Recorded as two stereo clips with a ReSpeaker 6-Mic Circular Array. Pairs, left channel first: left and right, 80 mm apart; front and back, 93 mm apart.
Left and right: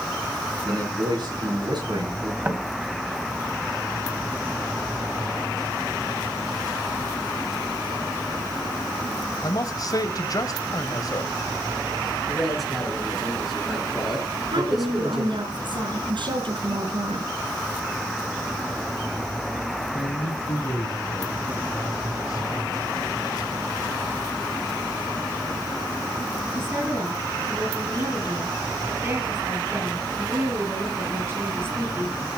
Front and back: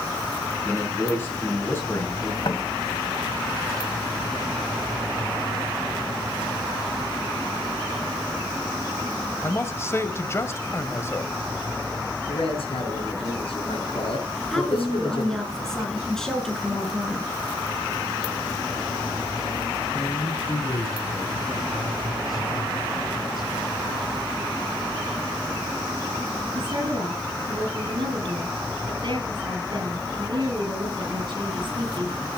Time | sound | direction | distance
0.7 | a man speaking | 70° right | 5 m
2.5 | knocking | 25° right | 2.5 m
9.4 | a man speaking | 60° left | 1.8 m
12.3 | a man speaking | straight ahead | 5.5 m
14.5 | a woman speaking | 85° right | 6 m
19.9 | a man speaking | 45° left | 6 m
26.6 | a woman speaking | 150° right | 8.5 m